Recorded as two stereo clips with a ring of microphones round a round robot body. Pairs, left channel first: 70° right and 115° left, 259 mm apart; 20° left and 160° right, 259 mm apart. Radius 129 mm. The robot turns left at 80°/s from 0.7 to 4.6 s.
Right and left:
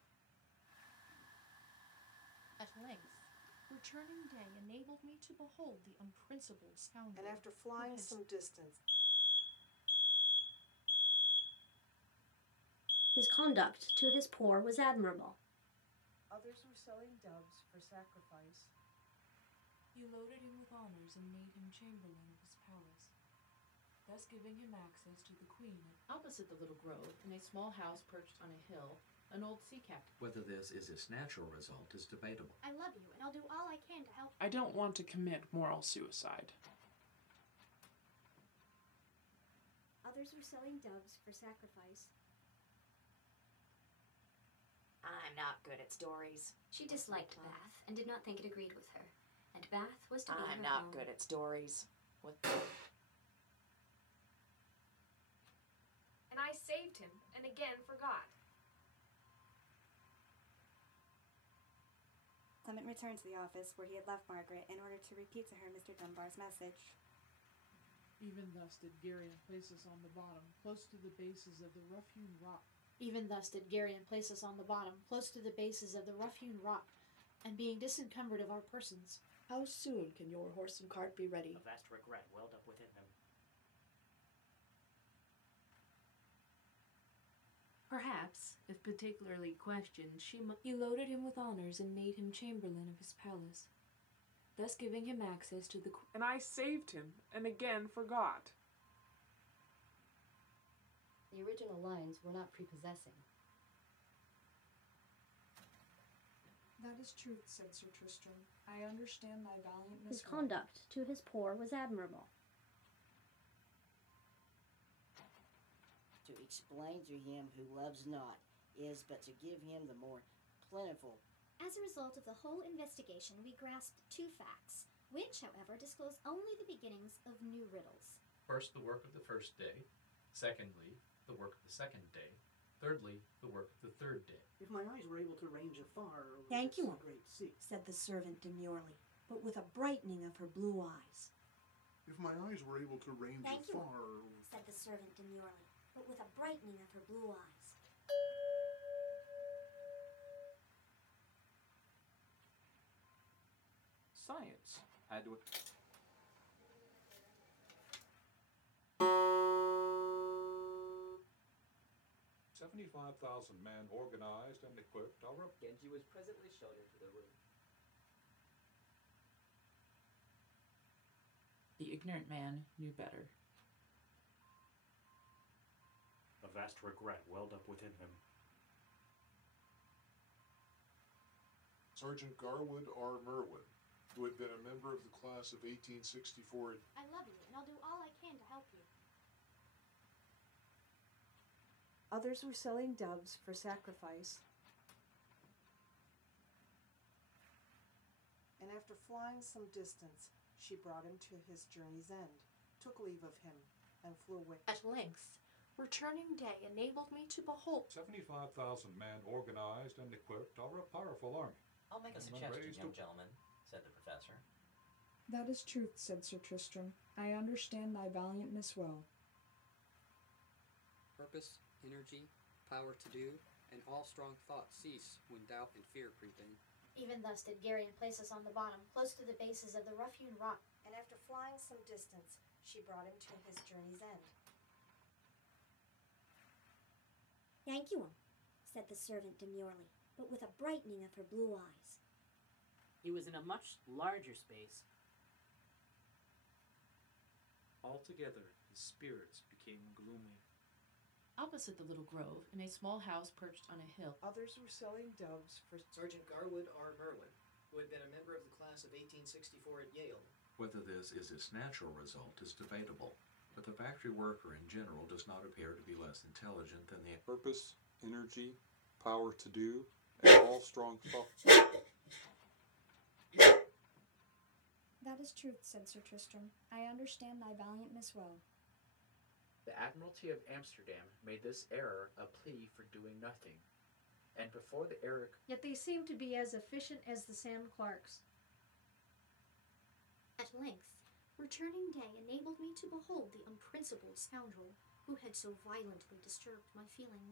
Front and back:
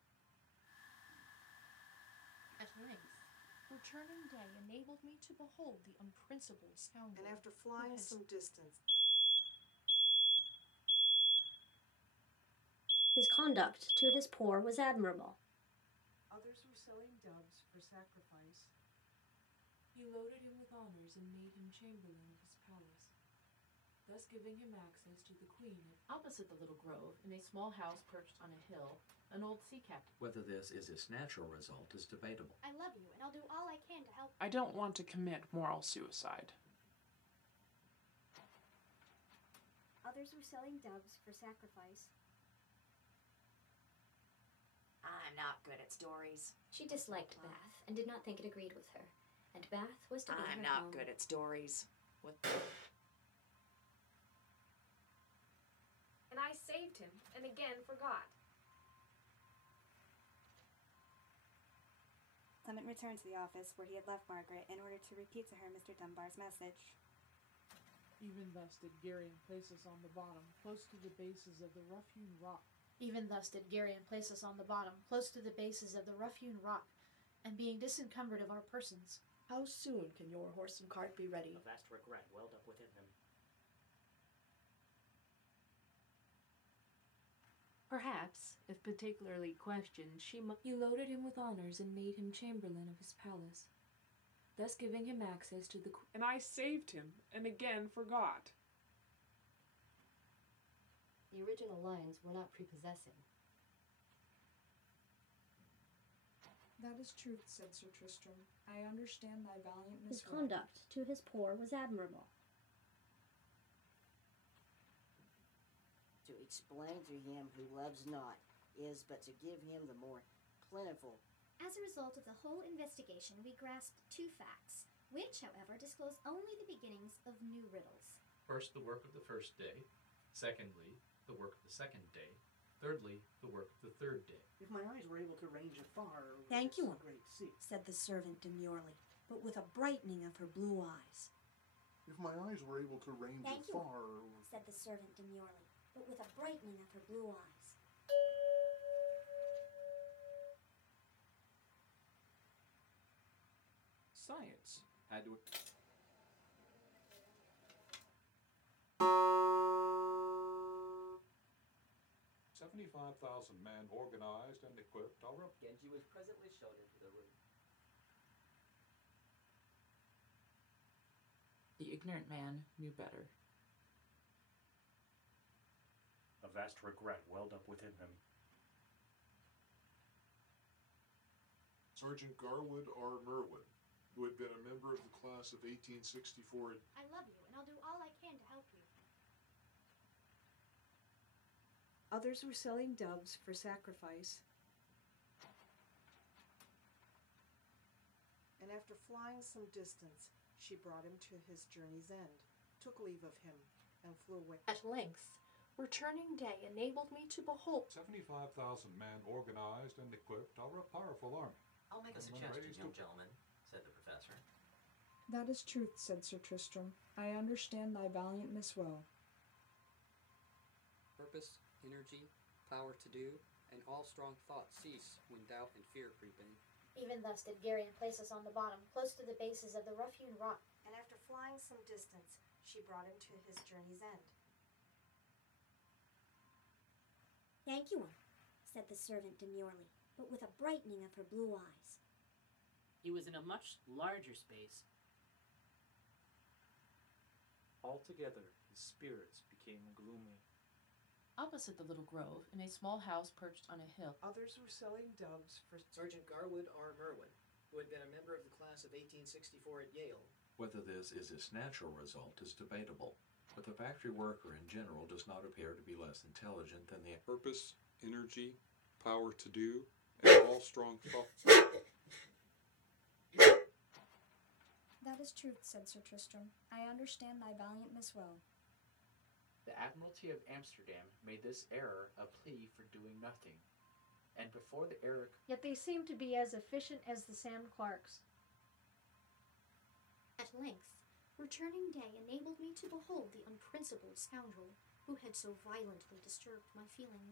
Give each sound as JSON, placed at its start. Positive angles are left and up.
{"t": 2.6, "sound": "a woman speaking", "azimuth_deg": -135, "distance_m": 0.9}
{"t": 7.2, "sound": "a woman speaking", "azimuth_deg": 25, "distance_m": 1.1}
{"t": 8.9, "sound": "a fire alarm", "azimuth_deg": -130, "distance_m": 2.5}
{"t": 13.2, "sound": "a woman speaking", "azimuth_deg": -70, "distance_m": 1.3}
{"t": 16.3, "sound": "a woman speaking", "azimuth_deg": -165, "distance_m": 2.5}
{"t": 19.9, "sound": "a woman speaking", "azimuth_deg": -130, "distance_m": 3.0}
{"t": 26.1, "sound": "a woman speaking", "azimuth_deg": -125, "distance_m": 2.5}
{"t": 30.2, "sound": "a man speaking", "azimuth_deg": -30, "distance_m": 1.5}
{"t": 32.6, "sound": "a woman speaking", "azimuth_deg": 155, "distance_m": 1.3}
{"t": 34.4, "sound": "a woman speaking", "azimuth_deg": -75, "distance_m": 0.8}
{"t": 40.0, "sound": "a woman speaking", "azimuth_deg": -60, "distance_m": 1.4}
{"t": 45.0, "sound": "a woman speaking", "azimuth_deg": -150, "distance_m": 1.6}
{"t": 46.7, "sound": "a woman speaking", "azimuth_deg": -75, "distance_m": 2.0}
{"t": 50.3, "sound": "a woman speaking", "azimuth_deg": 50, "distance_m": 0.8}
{"t": 52.4, "sound": "a gunshot", "azimuth_deg": 170, "distance_m": 1.6}
{"t": 56.3, "sound": "a woman speaking", "azimuth_deg": -75, "distance_m": 1.8}
{"t": 62.6, "sound": "a woman speaking", "azimuth_deg": 160, "distance_m": 0.8}
{"t": 68.2, "sound": "a woman speaking", "azimuth_deg": -55, "distance_m": 0.9}
{"t": 73.0, "sound": "a woman speaking", "azimuth_deg": -130, "distance_m": 1.4}
{"t": 79.5, "sound": "a woman speaking", "azimuth_deg": -125, "distance_m": 1.1}
{"t": 81.5, "sound": "a man speaking", "azimuth_deg": -90, "distance_m": 1.5}
{"t": 87.9, "sound": "a woman speaking", "azimuth_deg": -65, "distance_m": 1.0}
{"t": 90.6, "sound": "a woman speaking", "azimuth_deg": -120, "distance_m": 1.1}
{"t": 96.1, "sound": "a woman speaking", "azimuth_deg": -175, "distance_m": 0.7}
{"t": 101.3, "sound": "a woman speaking", "azimuth_deg": -175, "distance_m": 1.6}
{"t": 106.8, "sound": "a woman speaking", "azimuth_deg": -40, "distance_m": 1.5}
{"t": 110.1, "sound": "a woman speaking", "azimuth_deg": -145, "distance_m": 0.6}
{"t": 116.2, "sound": "a man speaking", "azimuth_deg": 90, "distance_m": 0.8}
{"t": 121.6, "sound": "a woman speaking", "azimuth_deg": -120, "distance_m": 1.2}
{"t": 128.5, "sound": "a man speaking", "azimuth_deg": -115, "distance_m": 2.5}
{"t": 134.6, "sound": "a man speaking", "azimuth_deg": -125, "distance_m": 1.5}
{"t": 136.5, "sound": "a woman speaking", "azimuth_deg": 55, "distance_m": 0.9}
{"t": 142.1, "sound": "a man speaking", "azimuth_deg": -90, "distance_m": 1.1}
{"t": 143.4, "sound": "a woman speaking", "azimuth_deg": -85, "distance_m": 2.0}
{"t": 148.1, "sound": "a bell", "azimuth_deg": -160, "distance_m": 2.0}
{"t": 154.2, "sound": "a man speaking", "azimuth_deg": -170, "distance_m": 0.8}
{"t": 155.5, "sound": "dishes clattering", "azimuth_deg": -70, "distance_m": 2.0}
{"t": 159.0, "sound": "a guitar", "azimuth_deg": -135, "distance_m": 2.5}
{"t": 162.6, "sound": "a man speaking", "azimuth_deg": -30, "distance_m": 1.5}
{"t": 165.6, "sound": "a man speaking", "azimuth_deg": -135, "distance_m": 2.0}
{"t": 171.8, "sound": "a woman speaking", "azimuth_deg": 145, "distance_m": 0.9}
{"t": 176.4, "sound": "a man speaking", "azimuth_deg": -125, "distance_m": 2.0}
{"t": 182.0, "sound": "a man speaking", "azimuth_deg": -140, "distance_m": 3.0}
{"t": 186.9, "sound": "a woman speaking", "azimuth_deg": -140, "distance_m": 1.3}
{"t": 192.1, "sound": "a woman speaking", "azimuth_deg": 40, "distance_m": 0.9}
{"t": 198.6, "sound": "a woman speaking", "azimuth_deg": -140, "distance_m": 1.3}
{"t": 204.7, "sound": "a woman speaking", "azimuth_deg": -60, "distance_m": 1.6}
{"t": 207.9, "sound": "a man speaking", "azimuth_deg": 160, "distance_m": 1.7}
{"t": 211.9, "sound": "a man speaking", "azimuth_deg": -135, "distance_m": 3.0}
{"t": 215.3, "sound": "a woman speaking", "azimuth_deg": -30, "distance_m": 0.9}
{"t": 221.2, "sound": "a man speaking", "azimuth_deg": -115, "distance_m": 1.0}
{"t": 226.9, "sound": "a woman speaking", "azimuth_deg": -75, "distance_m": 2.5}
{"t": 230.8, "sound": "a woman speaking", "azimuth_deg": -125, "distance_m": 2.5}
{"t": 233.6, "sound": "a clink", "azimuth_deg": -135, "distance_m": 3.5}
{"t": 237.7, "sound": "a woman speaking", "azimuth_deg": -10, "distance_m": 0.9}
{"t": 243.0, "sound": "a man speaking", "azimuth_deg": -170, "distance_m": 1.1}
{"t": 247.8, "sound": "a man speaking", "azimuth_deg": -85, "distance_m": 1.2}
{"t": 251.4, "sound": "a woman speaking", "azimuth_deg": 85, "distance_m": 1.0}
{"t": 254.2, "sound": "a woman speaking", "azimuth_deg": -130, "distance_m": 1.8}
{"t": 255.9, "sound": "a man speaking", "azimuth_deg": -110, "distance_m": 2.5}
{"t": 260.6, "sound": "a man speaking", "azimuth_deg": -35, "distance_m": 1.5}
{"t": 267.3, "sound": "a man speaking", "azimuth_deg": 45, "distance_m": 0.8}
{"t": 270.2, "sound": "a dog barking", "azimuth_deg": -130, "distance_m": 3.0}
{"t": 275.0, "sound": "a woman speaking", "azimuth_deg": 55, "distance_m": 0.9}
{"t": 279.7, "sound": "a man speaking", "azimuth_deg": -140, "distance_m": 3.0}
{"t": 285.5, "sound": "a woman speaking", "azimuth_deg": -75, "distance_m": 1.2}
{"t": 290.4, "sound": "a woman speaking", "azimuth_deg": -30, "distance_m": 1.2}